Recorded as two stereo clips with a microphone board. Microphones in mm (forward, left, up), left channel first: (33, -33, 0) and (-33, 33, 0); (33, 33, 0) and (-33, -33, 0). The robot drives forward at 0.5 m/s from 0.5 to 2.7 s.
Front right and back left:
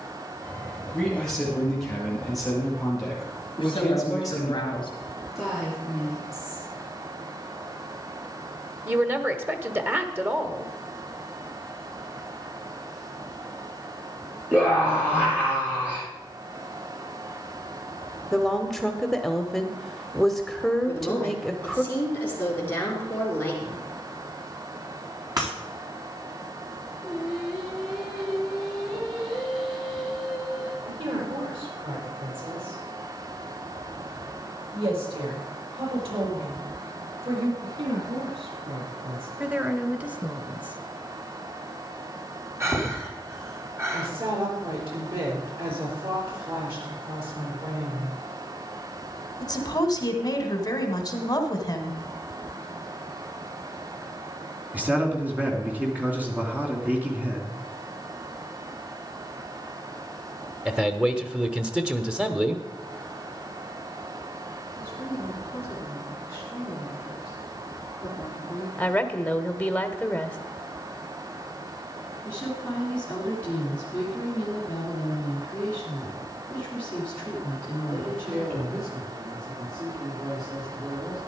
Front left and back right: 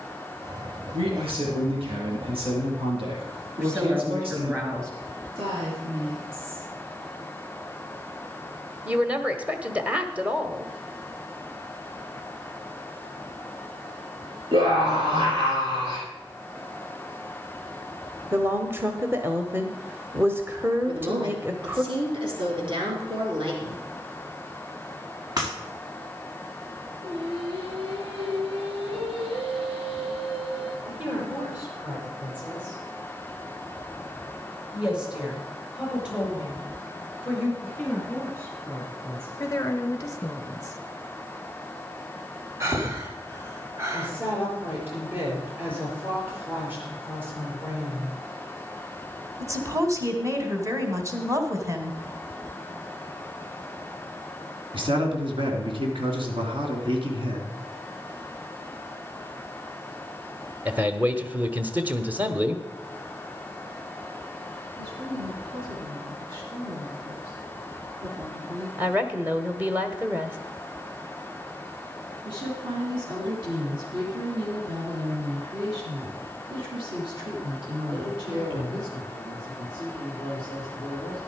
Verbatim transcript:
We exited the cabin and settled upon deck. We're so restless and aroused. Five minutes. You were never expected to act at all. The long trunk of the elephant was curved to make a crook. It seemed as though the downpour lightened. You're a horse, cried the princess. Yes, dear. Papa told me. For you, you're a horse, cried the princess. For there are no medicinal ones. I sat upright to bed as a thought flashed across my brain. But suppose he had made her very much in love with him. He sat up in his bed and became conscious of a hot and aching head. If I had waited for the Constituent Assembly... I reckon, though, he'll be like the rest. We shall find these elder demons figuring in the Babylonian creation law, which receives treatment in order to chair of wisdom, as the conceit device as the rest.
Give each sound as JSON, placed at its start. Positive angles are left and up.
{"t": 0.9, "sound": "a man speaking", "azimuth_deg": -130, "distance_m": 5.5}
{"t": 3.6, "sound": "a woman speaking", "azimuth_deg": -75, "distance_m": 4.0}
{"t": 5.3, "sound": "a woman speaking", "azimuth_deg": -140, "distance_m": 6.0}
{"t": 8.8, "sound": "a woman speaking", "azimuth_deg": 170, "distance_m": 1.1}
{"t": 14.5, "sound": "a scream", "azimuth_deg": -145, "distance_m": 7.0}
{"t": 18.3, "sound": "a woman speaking", "azimuth_deg": -130, "distance_m": 1.0}
{"t": 20.9, "sound": "a woman speaking", "azimuth_deg": -115, "distance_m": 4.5}
{"t": 25.4, "sound": "breaking glass", "azimuth_deg": 180, "distance_m": 4.5}
{"t": 27.0, "sound": "singing", "azimuth_deg": -140, "distance_m": 3.5}
{"t": 30.9, "sound": "a woman speaking", "azimuth_deg": 155, "distance_m": 7.5}
{"t": 34.7, "sound": "a woman speaking", "azimuth_deg": 145, "distance_m": 5.0}
{"t": 37.6, "sound": "a woman speaking", "azimuth_deg": 120, "distance_m": 6.5}
{"t": 39.4, "sound": "a woman speaking", "azimuth_deg": 90, "distance_m": 1.3}
{"t": 42.6, "sound": "breathing", "azimuth_deg": 180, "distance_m": 1.7}
{"t": 43.9, "sound": "a woman speaking", "azimuth_deg": 160, "distance_m": 7.0}
{"t": 49.4, "sound": "a woman speaking", "azimuth_deg": -85, "distance_m": 1.9}
{"t": 54.7, "sound": "a man speaking", "azimuth_deg": -155, "distance_m": 2.5}
{"t": 60.6, "sound": "a man speaking", "azimuth_deg": -165, "distance_m": 1.0}
{"t": 64.8, "sound": "a woman speaking", "azimuth_deg": -115, "distance_m": 5.5}
{"t": 68.8, "sound": "a woman speaking", "azimuth_deg": -100, "distance_m": 1.1}
{"t": 72.2, "sound": "a woman speaking", "azimuth_deg": -120, "distance_m": 3.5}
{"t": 77.9, "sound": "a man speaking", "azimuth_deg": 180, "distance_m": 5.5}